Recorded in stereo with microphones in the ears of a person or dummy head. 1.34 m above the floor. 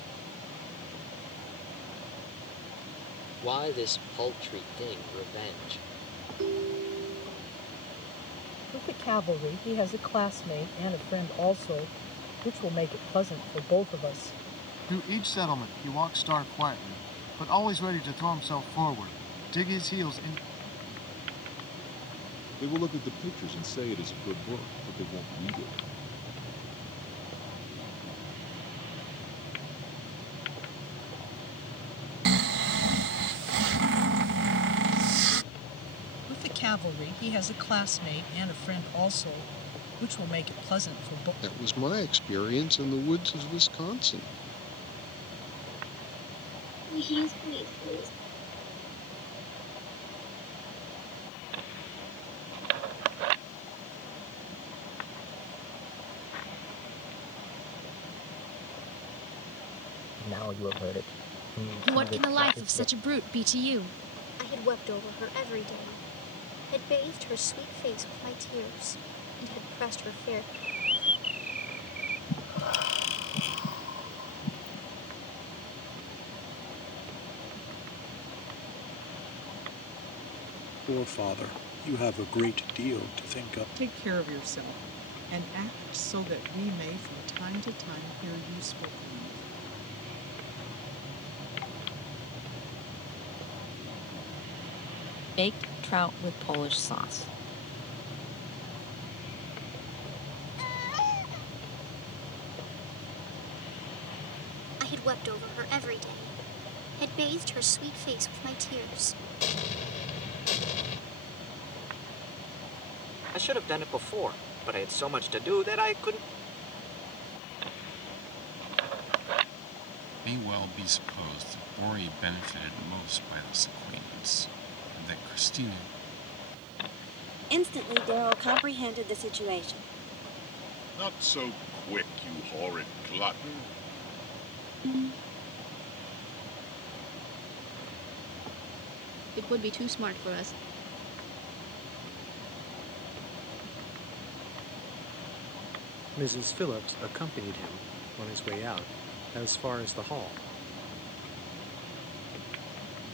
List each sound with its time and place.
3.4 s a man speaking: 35° left (ahead or behind)
6.4 s a ringtone: 75° right (ahead or behind)
8.7 s a woman speaking: 35° left (ahead or behind)
14.9 s a man speaking: 25° left (ahead or behind)
22.6 s a man speaking: 25° left (ahead or behind)
32.2 s snoring: 55° right (ahead or behind)
36.3 s a woman speaking: 75° left (ahead or behind)
41.4 s a man speaking: 30° left (ahead or behind)
46.9 s a woman speaking: 35° left (ahead or behind)
60.2 s a man speaking: 20° left (ahead or behind)
61.9 s a woman speaking: 70° right (ahead or behind)
64.4 s a woman speaking: 70° left (ahead or behind)
70.5 s a bird: 5° right (ahead or behind)
72.3 s breathing: 85° left
80.9 s a man speaking: 50° left (ahead or behind)
83.8 s a woman speaking: 65° right (ahead or behind)
95.4 s a woman speaking: 35° left (ahead or behind)
100.6 s a baby crying: 85° left
104.8 s a woman speaking: 75° right (ahead or behind)
109.4 s an explosion: 45° left (ahead or behind)
113.3 s a man speaking: 10° right (ahead or behind)
120.2 s a man speaking: 85° right
127.5 s a woman speaking: 30° right (ahead or behind)
131.0 s a man speaking: 15° left (ahead or behind)
134.8 s a ringtone: 45° right (ahead or behind)
139.4 s a woman speaking: 50° right (ahead or behind)
146.2 s a man speaking: 10° right (ahead or behind)